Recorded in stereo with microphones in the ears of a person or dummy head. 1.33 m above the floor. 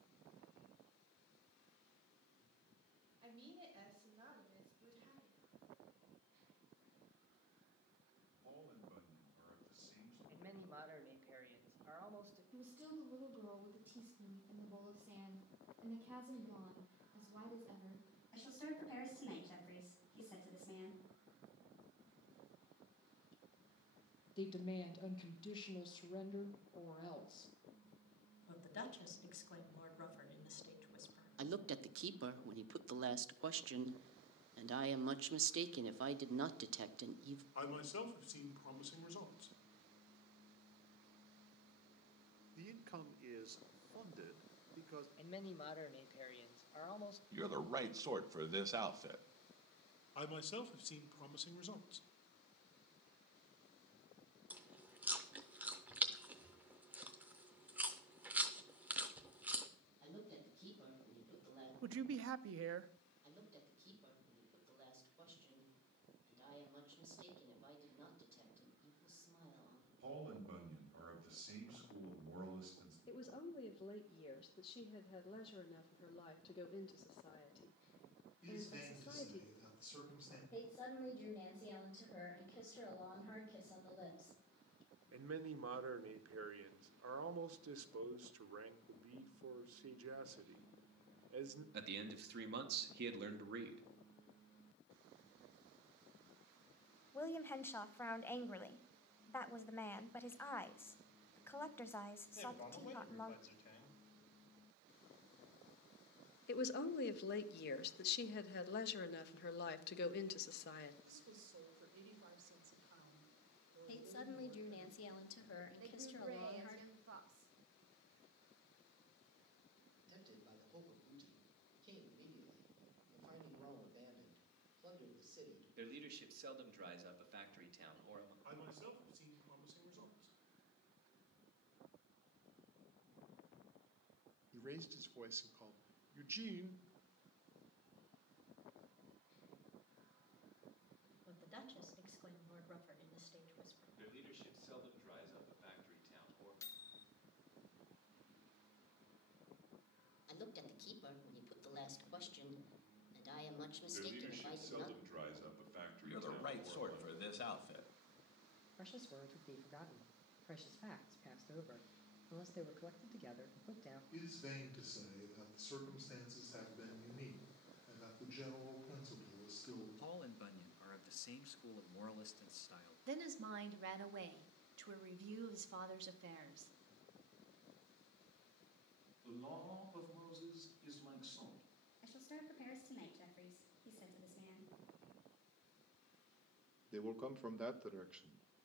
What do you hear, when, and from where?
3.2 s a woman speaking: 30° right (ahead or behind), 5.5 m
8.4 s a man speaking: 60° right (ahead or behind), 4 m
10.3 s a man speaking: 15° right (ahead or behind), 1.8 m
12.5 s a woman speaking: 10° right (ahead or behind), 2.5 m
18.3 s a woman speaking: 15° left (ahead or behind), 7.5 m
24.4 s a woman speaking: 25° left (ahead or behind), 1.1 m
28.5 s a woman speaking: 65° left (ahead or behind), 1.7 m
31.4 s a woman speaking: 65° right (ahead or behind), 0.7 m
37.5 s a man speaking: 75° left (ahead or behind), 1.5 m
42.5 s a man speaking: 50° right (ahead or behind), 0.6 m
45.2 s a man speaking: 30° left (ahead or behind), 0.8 m
47.3 s a man speaking: 20° right (ahead or behind), 0.8 m
50.1 s a man speaking: 30° left (ahead or behind), 1.0 m
54.5 s chewing: 5° right (ahead or behind), 0.6 m
60.0 s a woman speaking: 5° right (ahead or behind), 5.5 m
61.8 s a man speaking: 75° right (ahead or behind), 0.5 m
63.2 s a woman speaking: 15° right (ahead or behind), 6.5 m
70.0 s a man speaking: 75° right (ahead or behind), 2.5 m
73.1 s a woman speaking: 25° left (ahead or behind), 0.8 m
78.4 s a man speaking: 5° right (ahead or behind), 5.5 m
80.5 s a woman speaking: 10° left (ahead or behind), 4.5 m
85.1 s a man speaking: 80° right, 0.9 m
91.7 s a man speaking: 60° right (ahead or behind), 1.2 m
97.1 s a woman speaking: 10° left (ahead or behind), 0.7 m
102.3 s a man speaking: 45° left (ahead or behind), 2.5 m
106.5 s a woman speaking: 60° left (ahead or behind), 0.9 m
111.0 s a woman speaking: 75° right (ahead or behind), 2.5 m
113.9 s a woman speaking: 85° left, 1.1 m
115.8 s a woman speaking: 75° right (ahead or behind), 0.8 m
120.1 s a man speaking: 25° right (ahead or behind), 4.5 m
125.8 s a man speaking: 55° right (ahead or behind), 1.7 m
128.4 s a man speaking: 70° right (ahead or behind), 4 m
134.5 s a man speaking: 15° right (ahead or behind), 0.9 m
141.2 s a woman speaking: 5° left (ahead or behind), 2.5 m
144.0 s a man speaking: 5° left (ahead or behind), 8 m
146.6 s a microwave: 15° left (ahead or behind), 0.8 m
150.3 s a woman speaking: 55° left (ahead or behind), 2 m
153.9 s a man speaking: 55° right (ahead or behind), 3 m
156.0 s a man speaking: 60° left (ahead or behind), 1.3 m
158.8 s a man speaking: centre (ahead or behind), 0.8 m
164.1 s a man speaking: 5° left (ahead or behind), 3 m
170.0 s a man speaking: 70° left (ahead or behind), 1.1 m
173.1 s a woman speaking: 65° right (ahead or behind), 1.0 m
179.2 s a man speaking: centre (ahead or behind), 7.5 m
182.0 s a woman speaking: 40° left (ahead or behind), 2 m
186.9 s a man speaking: 5° right (ahead or behind), 0.9 m